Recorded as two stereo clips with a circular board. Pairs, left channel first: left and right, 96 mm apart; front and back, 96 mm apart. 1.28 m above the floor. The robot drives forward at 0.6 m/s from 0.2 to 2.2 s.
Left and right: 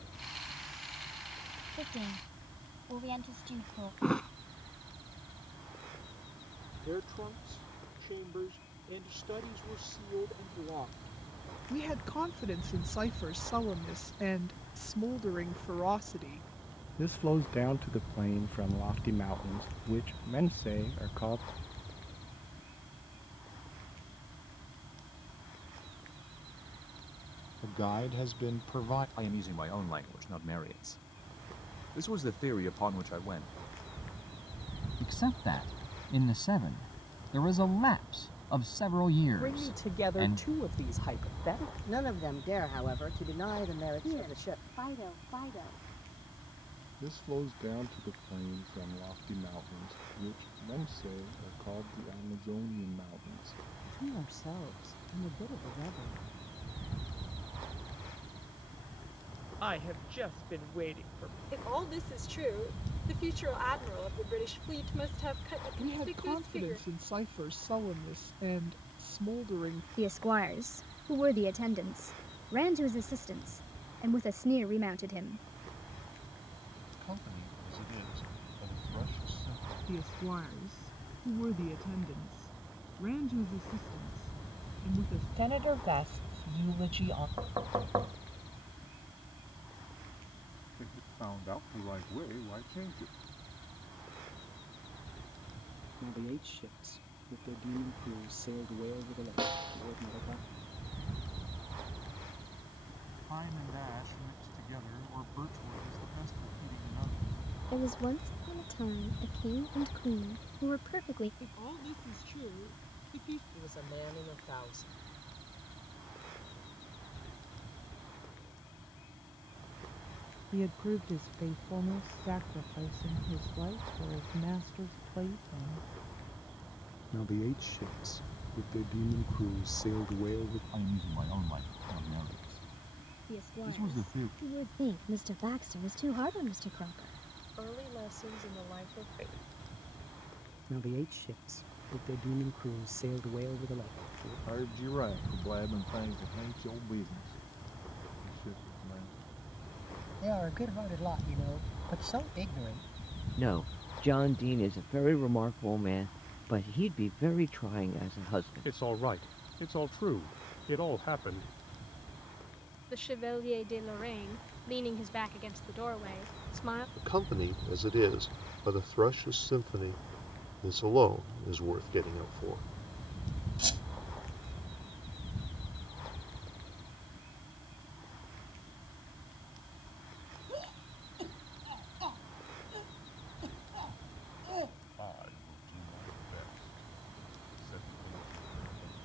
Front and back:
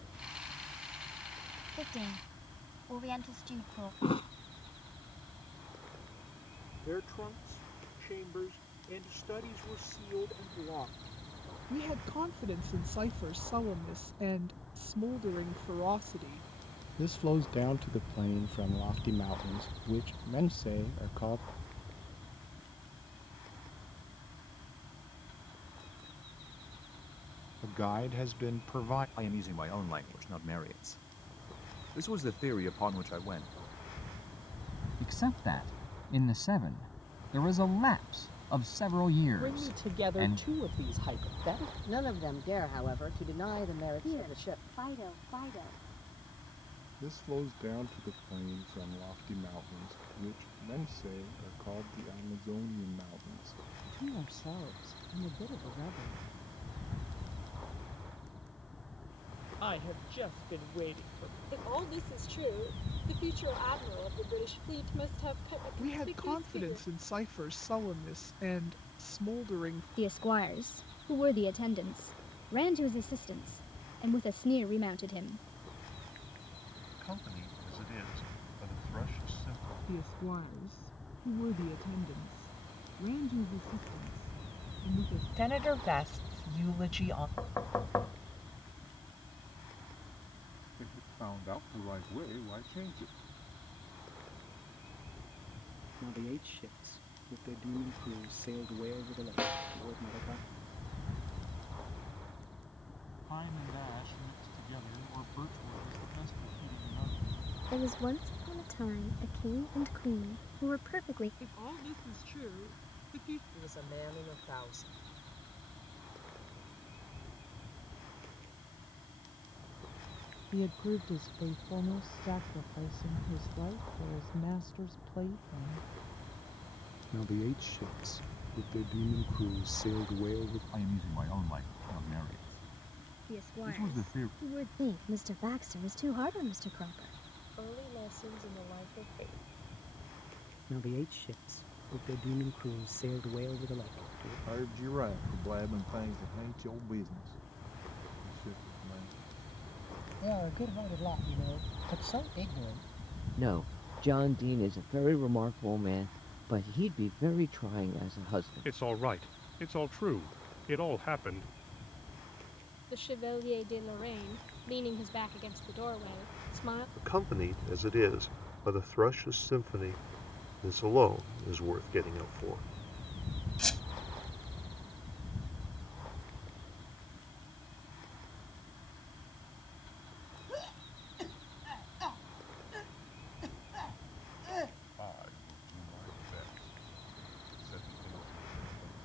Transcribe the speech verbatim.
fifteen. Oriental Stevedore. Their trunks, chambers, and studies were sealed and locked. We had confidence in Cypher's sullenness and smoldering ferocity. This flows down to the plain from lofty mountains, which men say are called A guide has been provided. I am using my own language, not Marriott's. This was the theory upon which I went. Except that, in the Seven, there is a lapse of several years. Bring me together and two of these hypotheticals. None of them dare, however, to deny the merits Here. of the ship. Fido, Fido. This flows down to the plain from lofty mountains, which men say are called the Amazonian Mountains. Between ourselves, I'm a bit of a rebel. I have just been waiting for... If all this is true, the future admiral of the British fleet must have cut a We had confidence figure. in Cypher's sullenness and smoldering... The esquires, who were the attendants, ran to his assistance, and with a sneer remounted him. Company, as it is, of the fresh and simple... The esquires, who were the attendants, ran to his assistance, and with a... Senator Vest's eulogy on... They had found out the right way, why change it? Now the eight ships, with their demon crews, sailed away over the lake toward Maracay. Pine and ash mixed together, or birchwood, is the best for heating an oven. There was once upon a time a king and queen who were perfectly... If all this is true, the future... He was a man in a thousand. He had proved his faithfulness, sacrificing his life for his master's plaything. Now the eight ships, with their demon crews, sailed away over... I am using my own language, not Marriott's. The esquires, this was the theory. Who would think Mister Baxter was too hard on Mister Cropper? Early lessons in the life of faith. Now the eight ships, with their demon crews, sailed away over the lake. To... Hired Giraffe for blabbing things that ain't your business. The shipper frowned. They are a good-hearted lot, you know, but so ignorant. No, John Dean is a very remarkable man, but he'd be very trying as a husband. It's all right. It's all true. It all happened. The Chevalier de Lorraine, leaning his back against the doorway, smiled. Accompanied, as it is, by the Thrush's Symphony, this alone is worth getting up for. I will do my best, said the ancient Arabella.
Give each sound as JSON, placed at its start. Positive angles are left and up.
{"t": 1.8, "sound": "a woman speaking", "azimuth_deg": -95}
{"t": 4.0, "sound": "a thud", "azimuth_deg": 10}
{"t": 6.8, "sound": "a man speaking", "azimuth_deg": -60}
{"t": 11.7, "sound": "a woman speaking", "azimuth_deg": 175}
{"t": 17.0, "sound": "a man speaking", "azimuth_deg": 20}
{"t": 27.6, "sound": "a man speaking", "azimuth_deg": 75}
{"t": 29.2, "sound": "a man speaking", "azimuth_deg": 50}
{"t": 35.0, "sound": "a man speaking", "azimuth_deg": 50}
{"t": 39.4, "sound": "a man speaking", "azimuth_deg": 145}
{"t": 41.9, "sound": "a man speaking", "azimuth_deg": 35}
{"t": 44.0, "sound": "a woman speaking", "azimuth_deg": 45}
{"t": 47.0, "sound": "a man speaking", "azimuth_deg": -130}
{"t": 53.9, "sound": "a woman speaking", "azimuth_deg": 40}
{"t": 59.6, "sound": "a woman speaking", "azimuth_deg": -15}
{"t": 61.5, "sound": "a woman speaking", "azimuth_deg": -5}
{"t": 65.8, "sound": "a woman speaking", "azimuth_deg": -85}
{"t": 70.0, "sound": "a woman speaking", "azimuth_deg": -30}
{"t": 76.9, "sound": "a man speaking", "azimuth_deg": -75}
{"t": 79.9, "sound": "a woman speaking", "azimuth_deg": -5}
{"t": 85.4, "sound": "a woman speaking", "azimuth_deg": -90}
{"t": 87.4, "sound": "knocking", "azimuth_deg": -60}
{"t": 90.8, "sound": "a man speaking", "azimuth_deg": 45}
{"t": 96.0, "sound": "a man speaking", "azimuth_deg": -110}
{"t": 99.4, "sound": "a snare drum", "azimuth_deg": -110}
{"t": 103.2, "sound": "a man speaking", "azimuth_deg": -40}
{"t": 107.7, "sound": "a woman speaking", "azimuth_deg": 65}
{"t": 111.4, "sound": "a woman speaking", "azimuth_deg": 75}
{"t": 113.5, "sound": "a woman speaking", "azimuth_deg": 50}
{"t": 120.5, "sound": "a woman speaking", "azimuth_deg": -25}
{"t": 127.1, "sound": "a man speaking", "azimuth_deg": 45}
{"t": 130.7, "sound": "a man speaking", "azimuth_deg": -70}
{"t": 133.3, "sound": "a woman speaking", "azimuth_deg": 85}
{"t": 134.8, "sound": "a woman speaking", "azimuth_deg": -130}
{"t": 137.6, "sound": "a woman speaking", "azimuth_deg": -5}
{"t": 140.7, "sound": "a man speaking", "azimuth_deg": -55}
{"t": 144.5, "sound": "a man speaking", "azimuth_deg": 130}
{"t": 150.2, "sound": "a man speaking", "azimuth_deg": -10}
{"t": 153.4, "sound": "a man speaking", "azimuth_deg": 160}
{"t": 158.7, "sound": "a man speaking", "azimuth_deg": 80}
{"t": 162.9, "sound": "a woman speaking", "azimuth_deg": 10}
{"t": 167.0, "sound": "a man speaking", "azimuth_deg": -115}
{"t": 173.6, "sound": "a squeak", "azimuth_deg": -85}
{"t": 180.5, "sound": "a shout", "azimuth_deg": -90}
{"t": 185.0, "sound": "a man speaking", "azimuth_deg": 50}